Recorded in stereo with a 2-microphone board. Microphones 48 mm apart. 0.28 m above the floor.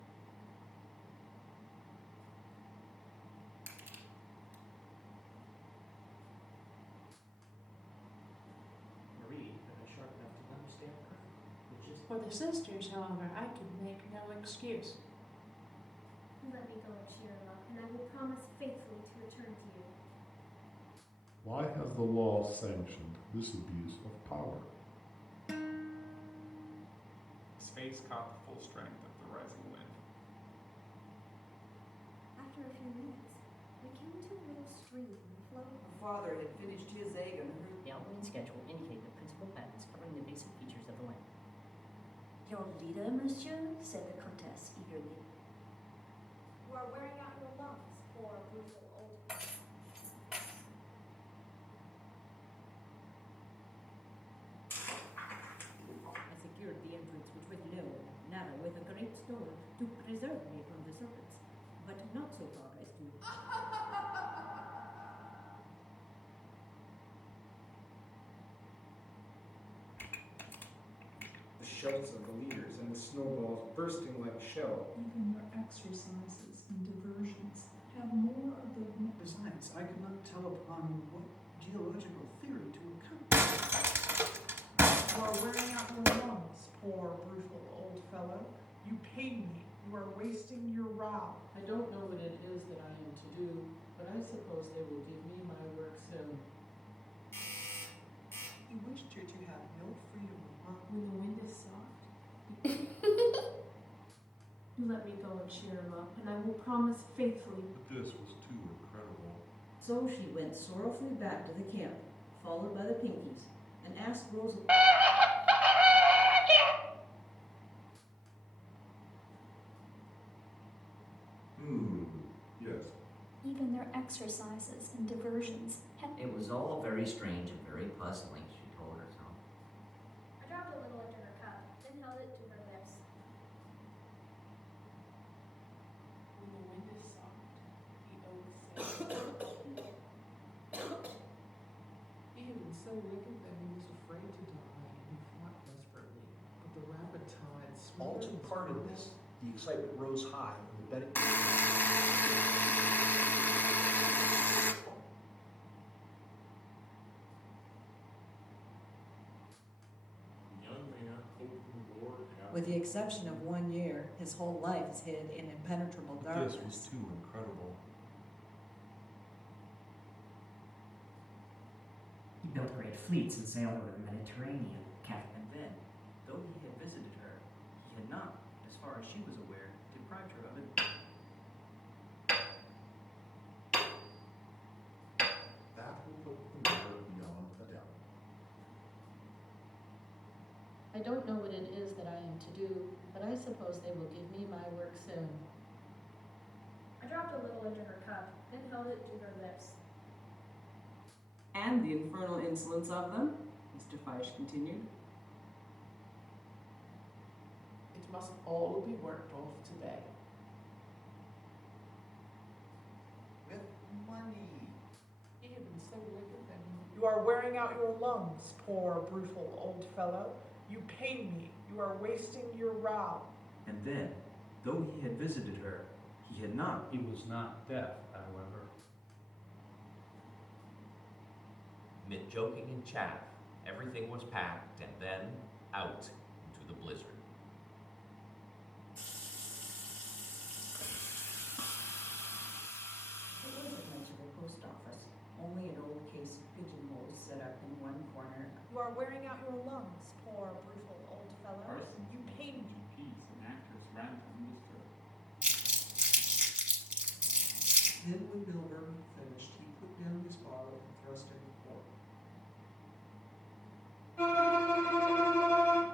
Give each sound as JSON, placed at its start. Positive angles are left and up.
{"t": 3.7, "sound": "crushing", "side_deg": -50, "distance_m": 1.6}
{"t": 9.2, "sound": "a man speaking", "side_deg": 45, "distance_m": 2.0}
{"t": 12.1, "sound": "a woman speaking", "side_deg": 0, "distance_m": 1.7}
{"t": 16.4, "sound": "a woman speaking", "side_deg": 50, "distance_m": 2.0}
{"t": 21.4, "sound": "a man speaking", "side_deg": 30, "distance_m": 1.0}
{"t": 25.5, "sound": "a guitar", "side_deg": -10, "distance_m": 0.8}
{"t": 27.6, "sound": "a man speaking", "side_deg": 25, "distance_m": 1.1}
{"t": 32.4, "sound": "a woman speaking", "side_deg": -30, "distance_m": 1.4}
{"t": 35.8, "sound": "a woman speaking", "side_deg": 45, "distance_m": 2.5}
{"t": 37.8, "sound": "a man speaking", "side_deg": 20, "distance_m": 0.9}
{"t": 42.5, "sound": "a woman speaking", "side_deg": -25, "distance_m": 1.5}
{"t": 46.6, "sound": "a woman speaking", "side_deg": 40, "distance_m": 2.5}
{"t": 49.3, "sound": "keys jangling", "side_deg": -10, "distance_m": 0.8}
{"t": 54.7, "sound": "chewing", "side_deg": 45, "distance_m": 2.0}
{"t": 56.3, "sound": "a woman speaking", "side_deg": -45, "distance_m": 1.4}
{"t": 63.2, "sound": "laughter", "side_deg": 20, "distance_m": 2.5}
{"t": 70.0, "sound": "a pop", "side_deg": 50, "distance_m": 0.7}
{"t": 71.6, "sound": "a man speaking", "side_deg": 45, "distance_m": 3.0}
{"t": 74.9, "sound": "a woman speaking", "side_deg": 20, "distance_m": 1.5}
{"t": 79.2, "sound": "a man speaking", "side_deg": 25, "distance_m": 1.7}
{"t": 83.3, "sound": "breaking glass", "side_deg": -55, "distance_m": 0.8}
{"t": 85.1, "sound": "a woman speaking", "side_deg": -15, "distance_m": 1.9}
{"t": 91.5, "sound": "a woman speaking", "side_deg": 45, "distance_m": 2.0}
{"t": 97.3, "sound": "a doorbell", "side_deg": 55, "distance_m": 2.5}
{"t": 98.7, "sound": "a woman speaking", "side_deg": 25, "distance_m": 1.2}
{"t": 100.9, "sound": "a woman speaking", "side_deg": 55, "distance_m": 2.5}
{"t": 102.6, "sound": "a giggle", "side_deg": 30, "distance_m": 0.9}
{"t": 104.8, "sound": "a woman speaking", "side_deg": -30, "distance_m": 2.0}
{"t": 107.7, "sound": "a man speaking", "side_deg": 30, "distance_m": 1.4}
{"t": 109.8, "sound": "a woman speaking", "side_deg": 55, "distance_m": 2.5}
{"t": 114.7, "sound": "a scream", "side_deg": -30, "distance_m": 1.3}
{"t": 121.6, "sound": "a man speaking", "side_deg": 50, "distance_m": 3.5}
{"t": 123.4, "sound": "a woman speaking", "side_deg": 20, "distance_m": 1.1}
{"t": 126.2, "sound": "a man speaking", "side_deg": 0, "distance_m": 2.5}
{"t": 130.4, "sound": "a woman speaking", "side_deg": 45, "distance_m": 2.5}
{"t": 136.4, "sound": "a woman speaking", "side_deg": 25, "distance_m": 1.4}
{"t": 138.8, "sound": "a cough", "side_deg": -35, "distance_m": 1.8}
{"t": 142.3, "sound": "a woman speaking", "side_deg": 0, "distance_m": 2.5}
{"t": 148.0, "sound": "a man speaking", "side_deg": 20, "distance_m": 1.0}
{"t": 151.2, "sound": "a buzzer", "side_deg": 50, "distance_m": 0.7}
{"t": 154.8, "sound": "a whoosh", "side_deg": 40, "distance_m": 2.0}
{"t": 160.5, "sound": "a man speaking", "side_deg": 20, "distance_m": 2.0}
{"t": 162.5, "sound": "a woman speaking", "side_deg": 15, "distance_m": 1.1}
{"t": 166.2, "sound": "a man speaking", "side_deg": -30, "distance_m": 1.1}
{"t": 172.4, "sound": "a man speaking", "side_deg": -35, "distance_m": 2.5}
{"t": 175.3, "sound": "a man speaking", "side_deg": 40, "distance_m": 1.2}
{"t": 180.8, "sound": "hammering", "side_deg": 20, "distance_m": 2.0}
{"t": 185.7, "sound": "a man speaking", "side_deg": 55, "distance_m": 3.0}
{"t": 190.9, "sound": "a woman speaking", "side_deg": -20, "distance_m": 1.0}
{"t": 197.0, "sound": "a woman speaking", "side_deg": 50, "distance_m": 3.5}
{"t": 201.5, "sound": "a woman speaking", "side_deg": -35, "distance_m": 2.0}
{"t": 207.9, "sound": "a woman speaking", "side_deg": -10, "distance_m": 1.5}
{"t": 213.4, "sound": "a man speaking", "side_deg": 15, "distance_m": 1.6}
{"t": 215.4, "sound": "a woman speaking", "side_deg": -15, "distance_m": 1.2}
{"t": 216.9, "sound": "a woman speaking", "side_deg": -30, "distance_m": 1.0}
{"t": 223.7, "sound": "a man speaking", "side_deg": 50, "distance_m": 1.8}
{"t": 226.9, "sound": "a man speaking", "side_deg": 30, "distance_m": 1.0}
{"t": 232.0, "sound": "a man speaking", "side_deg": 10, "distance_m": 1.0}
{"t": 238.9, "sound": "a running tap", "side_deg": 30, "distance_m": 3.0}
{"t": 240.8, "sound": "a hiss", "side_deg": 75, "distance_m": 0.7}
{"t": 243.4, "sound": "a woman speaking", "side_deg": 40, "distance_m": 1.8}
{"t": 248.7, "sound": "a woman speaking", "side_deg": 5, "distance_m": 0.9}
{"t": 251.7, "sound": "a man speaking", "side_deg": 45, "distance_m": 2.0}
{"t": 255.4, "sound": "crumpling", "side_deg": -20, "distance_m": 1.0}
{"t": 258.0, "sound": "a woman speaking", "side_deg": 55, "distance_m": 3.0}
{"t": 264.2, "sound": "a violin", "side_deg": 40, "distance_m": 3.0}